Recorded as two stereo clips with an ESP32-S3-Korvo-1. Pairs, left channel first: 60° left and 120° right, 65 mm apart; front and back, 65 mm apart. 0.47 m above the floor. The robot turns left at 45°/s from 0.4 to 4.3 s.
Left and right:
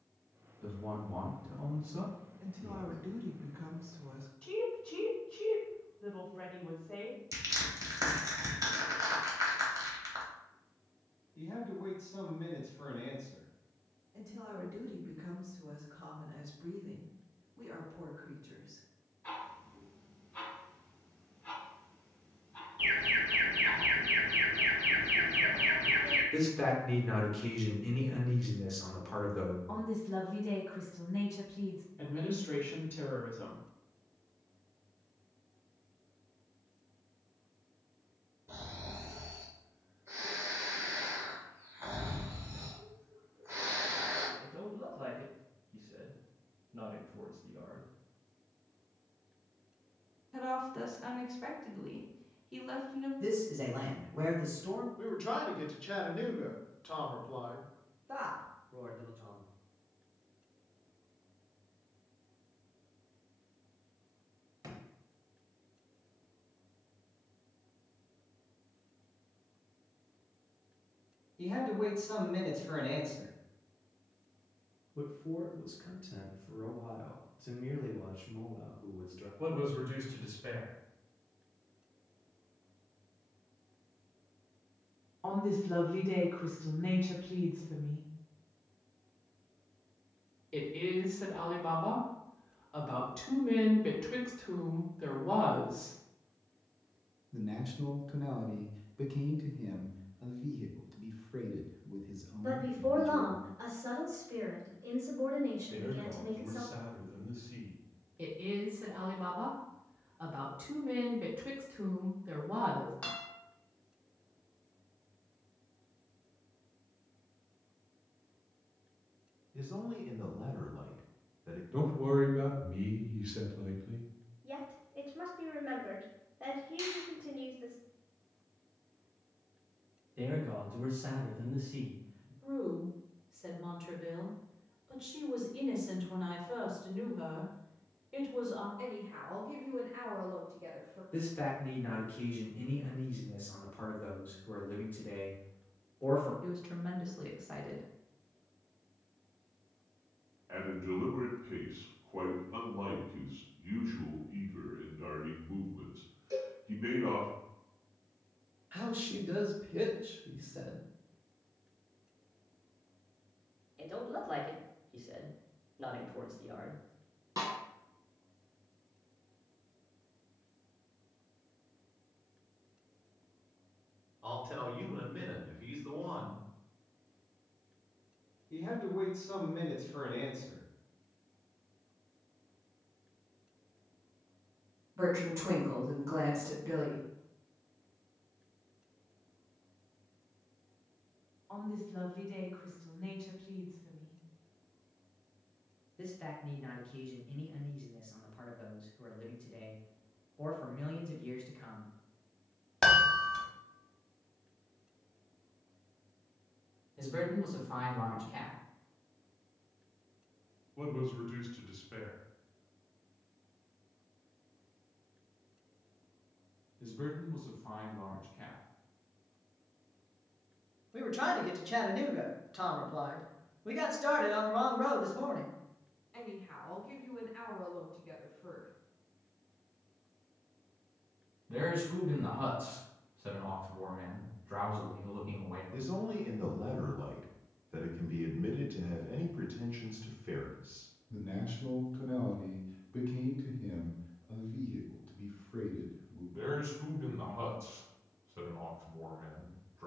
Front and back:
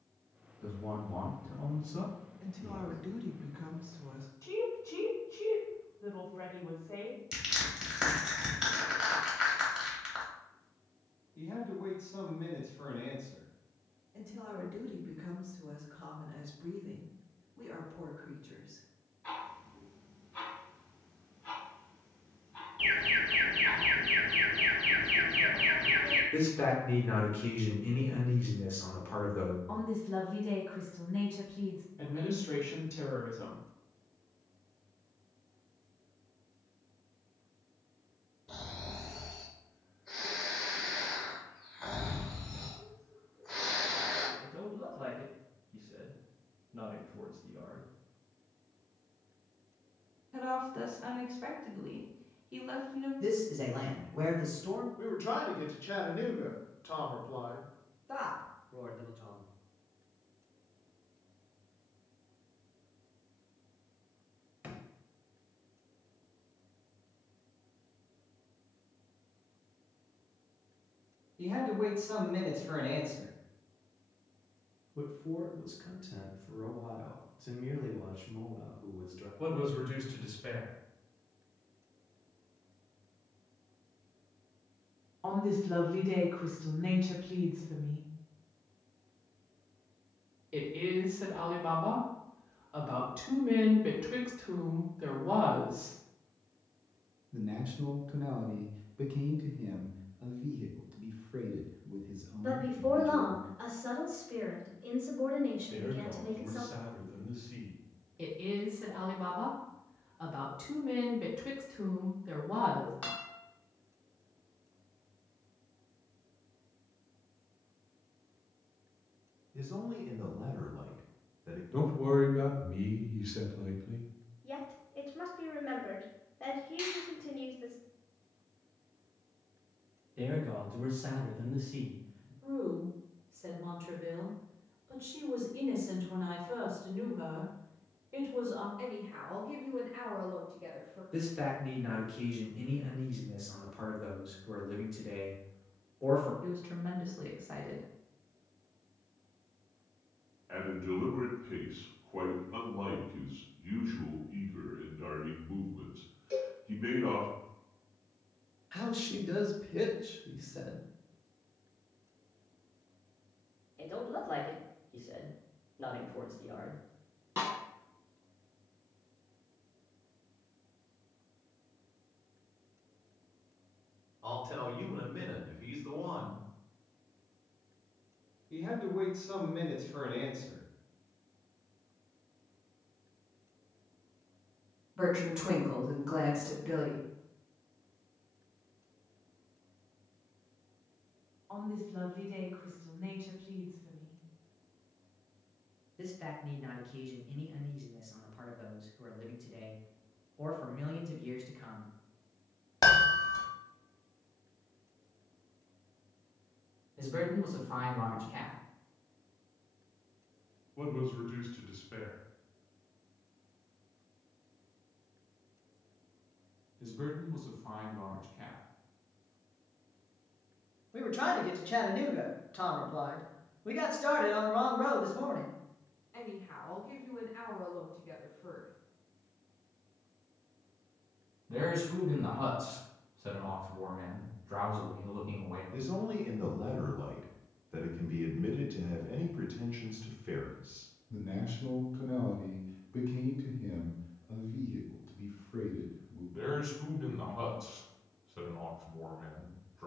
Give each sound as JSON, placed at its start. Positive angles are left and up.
{"t": 0.6, "sound": "a man speaking", "azimuth_deg": 0, "distance_m": 2.0}
{"t": 2.4, "sound": "a woman speaking", "azimuth_deg": -65, "distance_m": 0.9}
{"t": 4.4, "sound": "a woman speaking", "azimuth_deg": 0, "distance_m": 1.3}
{"t": 7.3, "sound": "crushing", "azimuth_deg": -100, "distance_m": 1.0}
{"t": 11.3, "sound": "a man speaking", "azimuth_deg": 35, "distance_m": 1.0}
{"t": 14.1, "sound": "a woman speaking", "azimuth_deg": -130, "distance_m": 1.9}
{"t": 19.2, "sound": "ticking", "azimuth_deg": 60, "distance_m": 1.4}
{"t": 22.8, "sound": "an alarm", "azimuth_deg": -125, "distance_m": 0.9}
{"t": 26.3, "sound": "a man speaking", "azimuth_deg": -25, "distance_m": 0.9}
{"t": 29.7, "sound": "a woman speaking", "azimuth_deg": 70, "distance_m": 1.2}
{"t": 32.0, "sound": "a woman speaking", "azimuth_deg": 20, "distance_m": 1.1}
{"t": 38.5, "sound": "snoring", "azimuth_deg": -85, "distance_m": 0.9}
{"t": 44.4, "sound": "a man speaking", "azimuth_deg": -110, "distance_m": 1.8}
{"t": 50.3, "sound": "a woman speaking", "azimuth_deg": 160, "distance_m": 0.9}
{"t": 53.2, "sound": "a man speaking", "azimuth_deg": -165, "distance_m": 1.9}
{"t": 55.0, "sound": "a man speaking", "azimuth_deg": -10, "distance_m": 0.8}
{"t": 58.1, "sound": "a man speaking", "azimuth_deg": -115, "distance_m": 0.8}
{"t": 64.6, "sound": "a drawer", "azimuth_deg": -110, "distance_m": 0.6}
{"t": 71.4, "sound": "a man speaking", "azimuth_deg": 130, "distance_m": 1.6}
{"t": 75.0, "sound": "a man speaking", "azimuth_deg": 75, "distance_m": 0.8}
{"t": 79.4, "sound": "a man speaking", "azimuth_deg": -105, "distance_m": 1.4}
{"t": 85.2, "sound": "a woman speaking", "azimuth_deg": 60, "distance_m": 0.8}
{"t": 90.5, "sound": "a woman speaking", "azimuth_deg": 125, "distance_m": 1.3}
{"t": 97.3, "sound": "a man speaking", "azimuth_deg": 145, "distance_m": 0.7}
{"t": 102.4, "sound": "a woman speaking", "azimuth_deg": -120, "distance_m": 1.5}
{"t": 105.7, "sound": "a man speaking", "azimuth_deg": -110, "distance_m": 1.6}
{"t": 108.2, "sound": "a woman speaking", "azimuth_deg": -115, "distance_m": 0.7}
{"t": 113.0, "sound": "a guitar", "azimuth_deg": 30, "distance_m": 1.5}
{"t": 119.5, "sound": "a man speaking", "azimuth_deg": -170, "distance_m": 0.8}
{"t": 121.7, "sound": "a man speaking", "azimuth_deg": -65, "distance_m": 0.8}
{"t": 124.4, "sound": "a woman speaking", "azimuth_deg": -70, "distance_m": 0.9}
{"t": 126.8, "sound": "a finger snap", "azimuth_deg": -115, "distance_m": 1.2}
{"t": 130.2, "sound": "a man speaking", "azimuth_deg": -140, "distance_m": 1.0}
{"t": 132.4, "sound": "a woman speaking", "azimuth_deg": 160, "distance_m": 1.4}
{"t": 138.8, "sound": "a woman speaking", "azimuth_deg": -120, "distance_m": 1.9}
{"t": 141.1, "sound": "a man speaking", "azimuth_deg": 95, "distance_m": 1.0}
{"t": 146.4, "sound": "a woman speaking", "azimuth_deg": 175, "distance_m": 0.8}
{"t": 150.5, "sound": "a man speaking", "azimuth_deg": -140, "distance_m": 1.6}
{"t": 156.3, "sound": "a cowbell", "azimuth_deg": -115, "distance_m": 1.8}
{"t": 158.7, "sound": "a woman speaking", "azimuth_deg": -95, "distance_m": 1.0}
{"t": 163.8, "sound": "a man speaking", "azimuth_deg": -45, "distance_m": 0.8}
{"t": 167.4, "sound": "a snare drum", "azimuth_deg": -135, "distance_m": 0.8}
{"t": 174.2, "sound": "a man speaking", "azimuth_deg": 180, "distance_m": 1.3}
{"t": 178.5, "sound": "a man speaking", "azimuth_deg": 90, "distance_m": 1.4}
{"t": 185.0, "sound": "a woman speaking", "azimuth_deg": -100, "distance_m": 1.4}
{"t": 191.5, "sound": "a woman speaking", "azimuth_deg": 130, "distance_m": 1.4}
{"t": 196.0, "sound": "a man speaking", "azimuth_deg": 100, "distance_m": 0.7}
{"t": 202.8, "sound": "a chime", "azimuth_deg": -20, "distance_m": 0.6}
{"t": 207.0, "sound": "a man speaking", "azimuth_deg": 160, "distance_m": 1.7}
{"t": 210.8, "sound": "a man speaking", "azimuth_deg": -20, "distance_m": 0.8}
{"t": 216.8, "sound": "a man speaking", "azimuth_deg": 85, "distance_m": 0.8}
{"t": 220.9, "sound": "a man speaking", "azimuth_deg": -40, "distance_m": 0.7}
{"t": 226.1, "sound": "a woman speaking", "azimuth_deg": -10, "distance_m": 1.5}
{"t": 231.5, "sound": "a man speaking", "azimuth_deg": 180, "distance_m": 1.9}
{"t": 235.7, "sound": "a man speaking", "azimuth_deg": -145, "distance_m": 0.9}
{"t": 241.1, "sound": "a man speaking", "azimuth_deg": 15, "distance_m": 1.1}
{"t": 246.3, "sound": "a man speaking", "azimuth_deg": -100, "distance_m": 1.6}